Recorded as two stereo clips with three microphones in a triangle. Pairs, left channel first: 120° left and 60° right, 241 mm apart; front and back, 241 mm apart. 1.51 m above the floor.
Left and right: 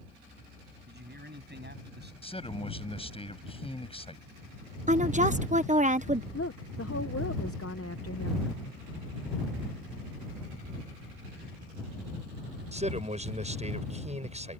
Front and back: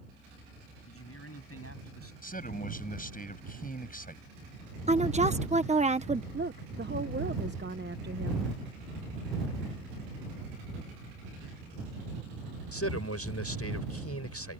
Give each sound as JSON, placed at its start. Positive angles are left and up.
{"t": 0.9, "sound": "a man speaking", "azimuth_deg": -15}
{"t": 2.2, "sound": "a man speaking", "azimuth_deg": 55}
{"t": 4.9, "sound": "a woman speaking", "azimuth_deg": -120}
{"t": 6.3, "sound": "a woman speaking", "azimuth_deg": 135}
{"t": 12.7, "sound": "a man speaking", "azimuth_deg": 0}